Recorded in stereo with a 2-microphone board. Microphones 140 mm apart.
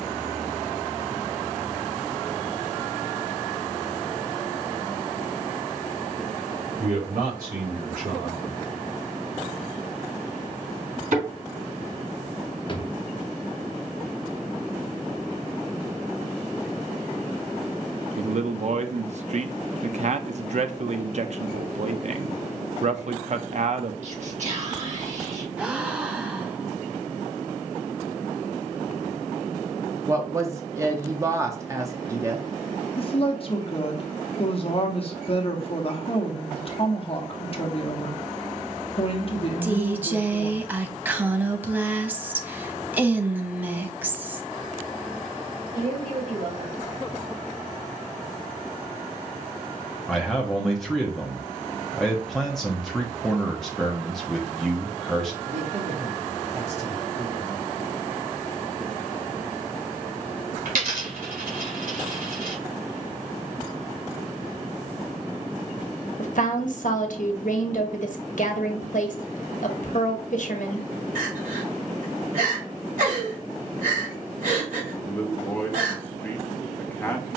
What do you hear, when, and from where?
6.8 s a man speaking: 80° right, 2.5 m
11.1 s a thud: 75° right (ahead or behind), 3 m
12.7 s a drawer: 35° left (ahead or behind), 0.5 m
18.2 s a man speaking: 55° right (ahead or behind), 0.6 m
24.0 s whispering: 55° right (ahead or behind), 1.5 m
25.6 s a gasp: 10° right (ahead or behind), 0.8 m
30.1 s a woman speaking: 20° right (ahead or behind), 0.7 m
33.0 s a woman speaking: 40° left (ahead or behind), 0.9 m
39.6 s a woman speaking: 15° right (ahead or behind), 0.7 m
45.7 s a woman speaking: 60° right (ahead or behind), 2.5 m
50.1 s a man speaking: centre (ahead or behind), 0.8 m
55.5 s a man speaking: 50° right (ahead or behind), 2.5 m
60.6 s a dropped coin: 80° right, 1.8 m
66.2 s a woman speaking: 65° left (ahead or behind), 1.0 m
71.2 s crying: 80° right, 1.9 m
75.0 s a man speaking: 15° left (ahead or behind), 1.1 m